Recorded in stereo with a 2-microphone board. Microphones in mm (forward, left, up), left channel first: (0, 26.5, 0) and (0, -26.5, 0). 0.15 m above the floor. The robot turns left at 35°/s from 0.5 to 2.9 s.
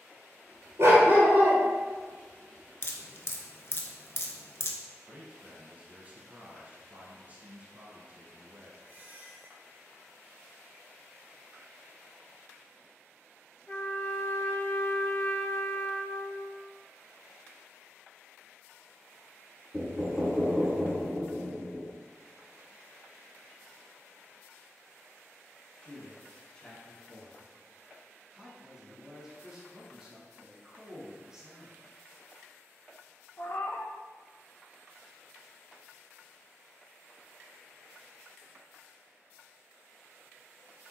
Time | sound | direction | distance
0.8 | a dog barking | 50° right (ahead or behind) | 1.4 m
2.8 | dripping | 50° left (ahead or behind) | 0.6 m
5.1 | a man speaking | 30° right (ahead or behind) | 1.4 m
8.8 | a squeak | 40° right (ahead or behind) | 2.0 m
13.7 | a trumpet | 40° left (ahead or behind) | 0.7 m
19.7 | knocking | 20° left (ahead or behind) | 1.1 m
25.8 | a man speaking | 15° left (ahead or behind) | 1.3 m
28.3 | a man speaking | 10° right (ahead or behind) | 1.6 m
33.4 | a cat meowing | 50° left (ahead or behind) | 0.6 m